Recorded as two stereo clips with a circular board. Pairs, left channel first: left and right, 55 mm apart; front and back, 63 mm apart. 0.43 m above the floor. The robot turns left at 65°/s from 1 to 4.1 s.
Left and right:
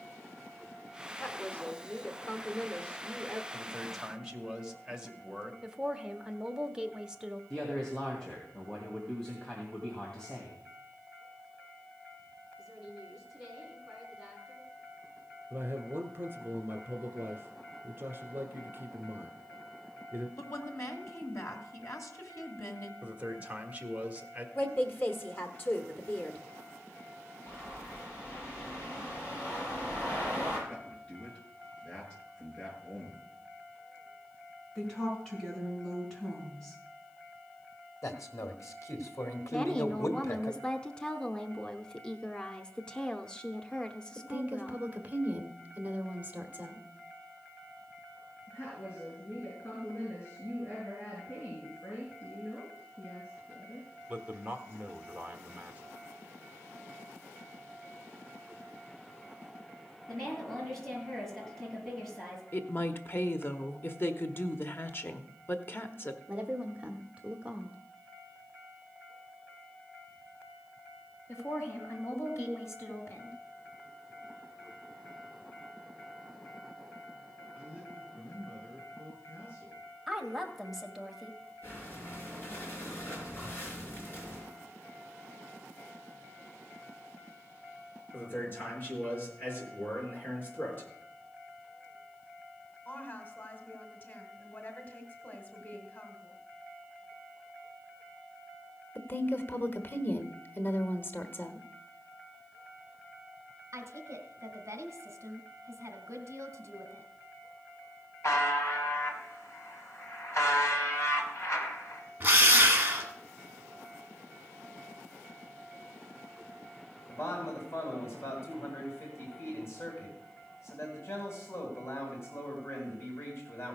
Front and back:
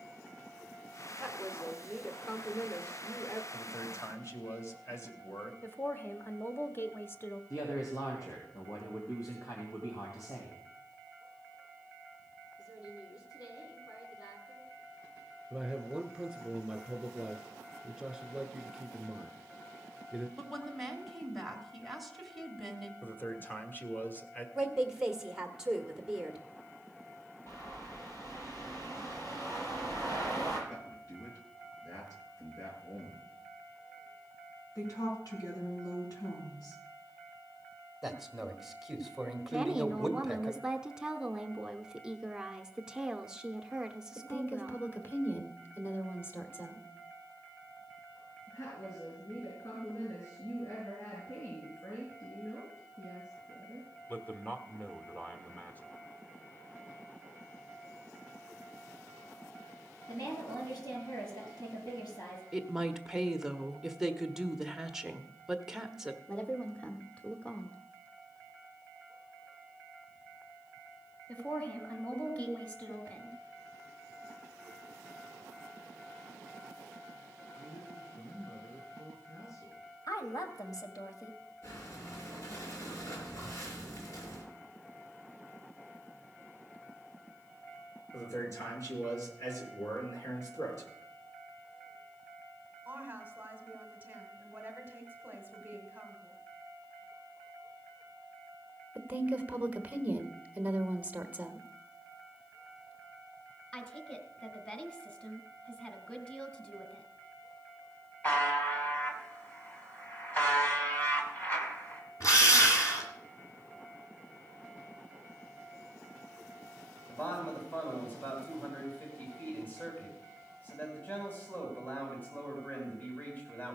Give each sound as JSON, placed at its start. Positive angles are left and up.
{"t": 1.1, "sound": "a woman speaking", "azimuth_deg": 160, "distance_m": 1.5}
{"t": 3.5, "sound": "a man speaking", "azimuth_deg": 20, "distance_m": 1.7}
{"t": 5.6, "sound": "a woman speaking", "azimuth_deg": -20, "distance_m": 0.9}
{"t": 7.5, "sound": "a man speaking", "azimuth_deg": 10, "distance_m": 2.5}
{"t": 12.6, "sound": "a woman speaking", "azimuth_deg": -10, "distance_m": 5.5}
{"t": 15.5, "sound": "a man speaking", "azimuth_deg": -95, "distance_m": 1.4}
{"t": 20.4, "sound": "a woman speaking", "azimuth_deg": 90, "distance_m": 1.9}
{"t": 23.0, "sound": "a man speaking", "azimuth_deg": -40, "distance_m": 1.6}
{"t": 24.6, "sound": "a woman speaking", "azimuth_deg": 105, "distance_m": 1.6}
{"t": 27.5, "sound": "a bird", "azimuth_deg": 40, "distance_m": 6.5}
{"t": 30.7, "sound": "a man speaking", "azimuth_deg": 15, "distance_m": 8.0}
{"t": 34.8, "sound": "a woman speaking", "azimuth_deg": 10, "distance_m": 6.0}
{"t": 38.0, "sound": "a man speaking", "azimuth_deg": 95, "distance_m": 1.6}
{"t": 39.5, "sound": "a woman speaking", "azimuth_deg": 125, "distance_m": 0.7}
{"t": 44.1, "sound": "a woman speaking", "azimuth_deg": -35, "distance_m": 2.0}
{"t": 48.5, "sound": "a woman speaking", "azimuth_deg": 45, "distance_m": 5.5}
{"t": 54.1, "sound": "a man speaking", "azimuth_deg": -45, "distance_m": 1.4}
{"t": 60.1, "sound": "a woman speaking", "azimuth_deg": 10, "distance_m": 7.5}
{"t": 62.5, "sound": "a woman speaking", "azimuth_deg": 100, "distance_m": 0.9}
{"t": 66.3, "sound": "a woman speaking", "azimuth_deg": -50, "distance_m": 0.9}
{"t": 71.3, "sound": "a woman speaking", "azimuth_deg": 65, "distance_m": 3.0}
{"t": 77.5, "sound": "a man speaking", "azimuth_deg": 40, "distance_m": 7.5}
{"t": 80.1, "sound": "a woman speaking", "azimuth_deg": -5, "distance_m": 1.7}
{"t": 81.6, "sound": "breathing", "azimuth_deg": 35, "distance_m": 4.5}
{"t": 88.1, "sound": "a man speaking", "azimuth_deg": 35, "distance_m": 5.5}
{"t": 92.8, "sound": "a woman speaking", "azimuth_deg": 130, "distance_m": 1.9}
{"t": 99.0, "sound": "a woman speaking", "azimuth_deg": 125, "distance_m": 1.1}
{"t": 103.7, "sound": "a woman speaking", "azimuth_deg": -70, "distance_m": 1.9}
{"t": 108.2, "sound": "a buzzer", "azimuth_deg": 55, "distance_m": 2.5}
{"t": 112.2, "sound": "a drill", "azimuth_deg": -35, "distance_m": 2.0}
{"t": 117.1, "sound": "a man speaking", "azimuth_deg": 60, "distance_m": 2.5}